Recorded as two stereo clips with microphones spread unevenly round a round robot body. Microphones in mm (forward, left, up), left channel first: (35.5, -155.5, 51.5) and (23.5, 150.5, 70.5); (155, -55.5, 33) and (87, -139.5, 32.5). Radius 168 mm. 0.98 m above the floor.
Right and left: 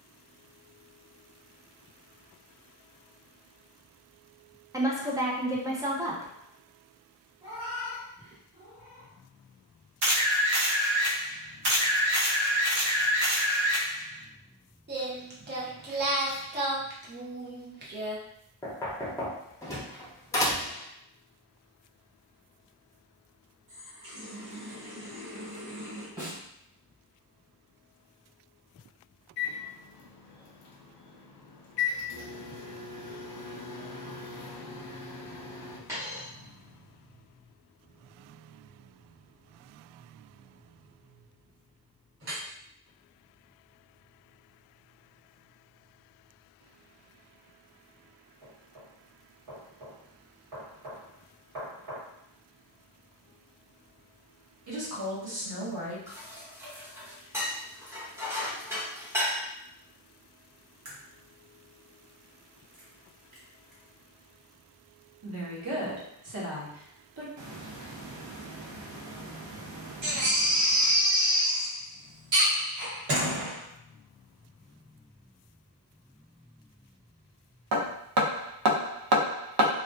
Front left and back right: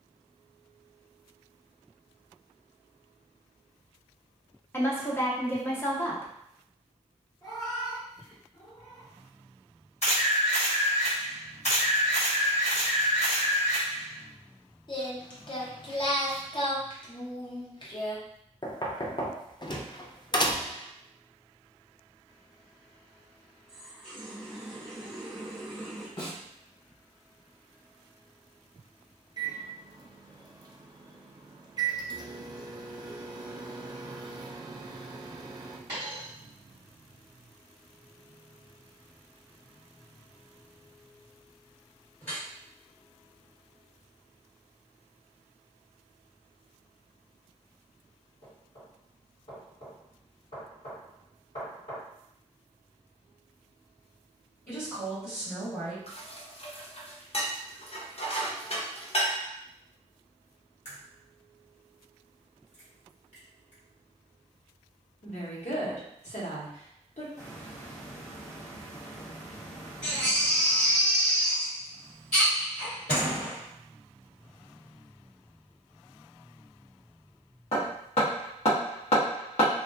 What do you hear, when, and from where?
4.7 s a woman speaking: 15° left, 0.6 m
7.4 s a cat meowing: 35° left, 0.7 m
10.0 s a camera shutter: 70° left, 1.3 m
14.9 s singing: 40° left, 0.7 m
18.6 s knocking: 5° right, 0.5 m
23.7 s a running tap: 100° left, 0.9 m
26.2 s a snare drum: 15° left, 1.4 m
29.4 s a microwave: 65° right, 0.6 m
35.9 s a dropped coin: 170° left, 0.6 m
42.2 s dripping: 80° left, 1.5 m
48.4 s knocking: 80° left, 1.4 m
54.7 s a woman speaking: 125° left, 1.3 m
56.1 s dishes clattering: 10° left, 0.6 m
60.9 s a crack: 55° left, 1.0 m
65.2 s a woman speaking: 45° left, 0.9 m
67.4 s a hiss: 50° left, 0.5 m
70.0 s a baby crying: 90° left, 1.5 m
73.1 s a door slam: 90° left, 1.4 m
77.7 s hammering: 80° left, 0.8 m